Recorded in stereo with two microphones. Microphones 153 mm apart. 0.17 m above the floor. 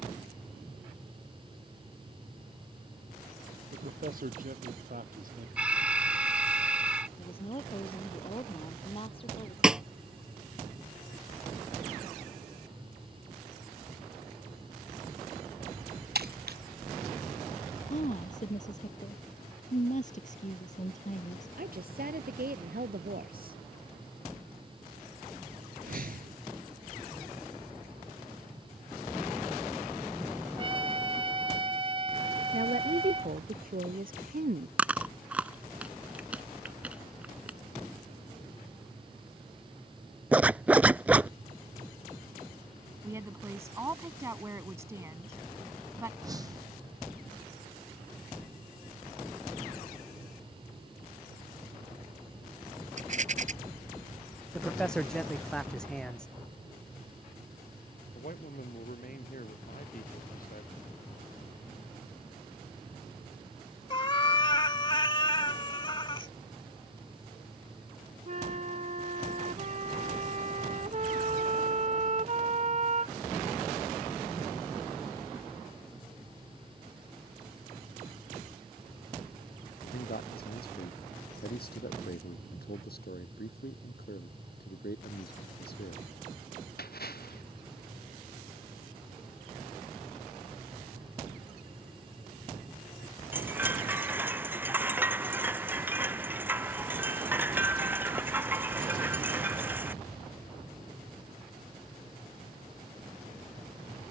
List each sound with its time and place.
3.7 s a man speaking: 60° right (ahead or behind)
5.6 s an alarm: 5° right (ahead or behind)
7.2 s a woman speaking: 35° left (ahead or behind)
9.6 s a snare drum: 5° right (ahead or behind)
16.1 s breaking glass: 80° right
17.9 s a woman speaking: 50° left (ahead or behind)
21.6 s a woman speaking: 70° right (ahead or behind)
25.8 s a whoosh: 70° right (ahead or behind)
30.6 s a trumpet: 35° right (ahead or behind)
32.5 s a woman speaking: 60° right (ahead or behind)
34.8 s chewing: 10° right (ahead or behind)
40.3 s a zipper: 10° right (ahead or behind)
43.0 s a woman speaking: 20° right (ahead or behind)
46.2 s a whoosh: 20° right (ahead or behind)
53.0 s a rattle: 50° right (ahead or behind)
54.5 s a man speaking: 5° left (ahead or behind)
58.1 s a man speaking: 60° left (ahead or behind)
63.9 s a cat meowing: 30° left (ahead or behind)
68.3 s a flute: 50° right (ahead or behind)
79.8 s a man speaking: 75° left (ahead or behind)
86.8 s a splash: 75° left (ahead or behind)
93.3 s a chime: 10° right (ahead or behind)